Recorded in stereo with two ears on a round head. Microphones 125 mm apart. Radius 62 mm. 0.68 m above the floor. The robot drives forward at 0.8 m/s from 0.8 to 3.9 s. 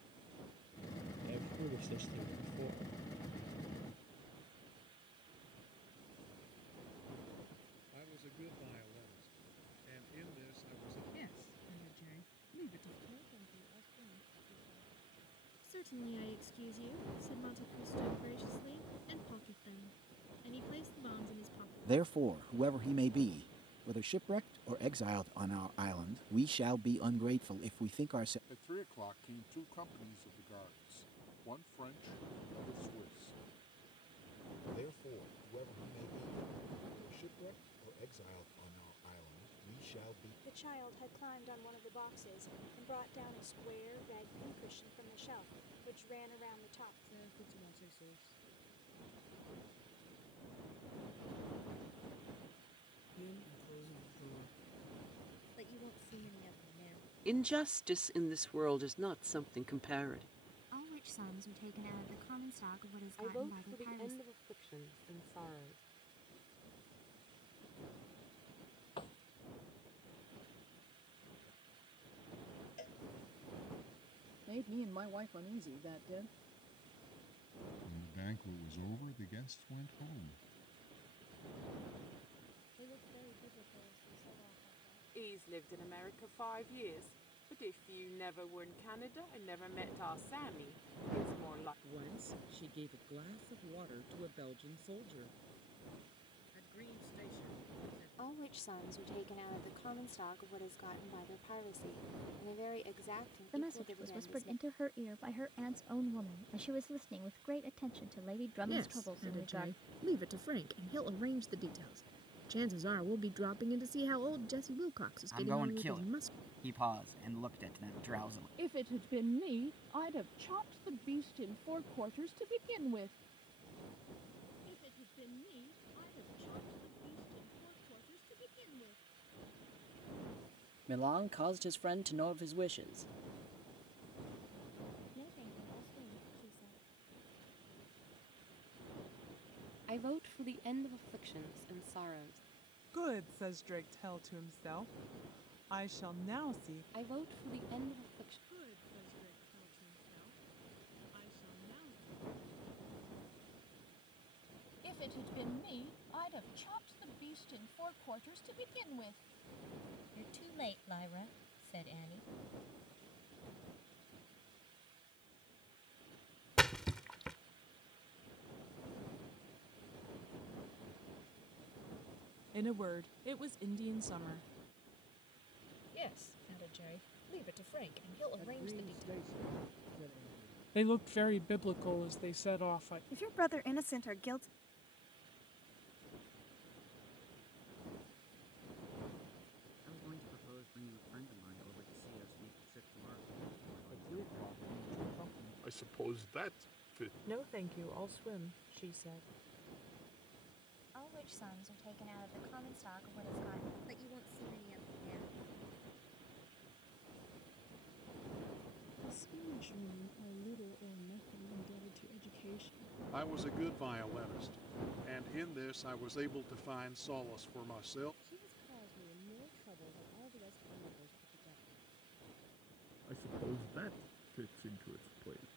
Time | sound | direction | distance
1.2 | a man speaking | 70° right (ahead or behind) | ?
7.9 | a man speaking | 65° right (ahead or behind) | ?
11.1 | a woman speaking | 80° left | ?
13.1 | a woman speaking | 35° right (ahead or behind) | ?
15.6 | a woman speaking | 45° left (ahead or behind) | ?
21.9 | a man speaking | 35° right (ahead or behind) | ?
28.5 | a man speaking | 40° left (ahead or behind) | ?
34.7 | a man speaking | 55° left (ahead or behind) | ?
40.5 | a woman speaking | 55° left (ahead or behind) | ?
47.0 | a woman speaking | 75° left (ahead or behind) | ?
53.2 | a drawer | 55° left (ahead or behind) | ?
55.6 | a woman speaking | 55° left (ahead or behind) | ?
57.2 | a woman speaking | 10° right (ahead or behind) | ?
60.7 | a woman speaking | 75° right (ahead or behind) | ?
63.2 | a woman speaking | 5° right (ahead or behind) | ?
69.0 | a door slam | 40° left (ahead or behind) | ?
72.8 | a cowbell | 65° left (ahead or behind) | ?
74.5 | a woman speaking | 40° right (ahead or behind) | ?
77.8 | a man speaking | 65° left (ahead or behind) | ?
82.8 | a woman speaking | 30° left (ahead or behind) | ?
85.2 | a woman speaking | 15° left (ahead or behind) | ?
91.8 | a woman speaking | 45° right (ahead or behind) | ?
96.5 | a man speaking | 75° left (ahead or behind) | ?
98.2 | a woman speaking | 45° left (ahead or behind) | ?
103.5 | a woman speaking | 10° right (ahead or behind) | ?
108.7 | a woman speaking | 30° right (ahead or behind) | ?
115.3 | a man speaking | 15° right (ahead or behind) | ?
118.6 | a woman speaking | 35° right (ahead or behind) | ?
124.7 | a woman speaking | 45° left (ahead or behind) | ?
130.9 | a man speaking | 50° right (ahead or behind) | ?
135.2 | a woman speaking | 40° left (ahead or behind) | ?
139.9 | a woman speaking | 55° right (ahead or behind) | ?
142.9 | a woman speaking | 25° right (ahead or behind) | ?
146.9 | a woman speaking | 35° right (ahead or behind) | ?
148.5 | a woman speaking | 40° right (ahead or behind) | ?
154.8 | a woman speaking | 35° left (ahead or behind) | ?
160.2 | a woman speaking | 50° left (ahead or behind) | ?
166.6 | a splash | 5° left (ahead or behind) | ?
172.5 | a woman speaking | 35° right (ahead or behind) | ?
175.9 | a woman speaking | 50° left (ahead or behind) | ?
178.4 | a man speaking | 30° right (ahead or behind) | ?
180.8 | a woman speaking | 45° left (ahead or behind) | ?
183.1 | a woman speaking | 15° left (ahead or behind) | ?
189.8 | a man speaking | 20° right (ahead or behind) | ?
193.9 | a man speaking | 25° left (ahead or behind) | ?
195.6 | a man speaking | 5° right (ahead or behind) | ?
197.3 | a woman speaking | 15° right (ahead or behind) | ?
200.9 | a woman speaking | 5° right (ahead or behind) | ?
203.9 | a woman speaking | centre (ahead or behind) | ?
209.0 | a woman speaking | 50° left (ahead or behind) | ?
213.1 | a man speaking | 5° right (ahead or behind) | ?
218.2 | a woman speaking | 40° right (ahead or behind) | ?
223.1 | a man speaking | 20° right (ahead or behind) | ?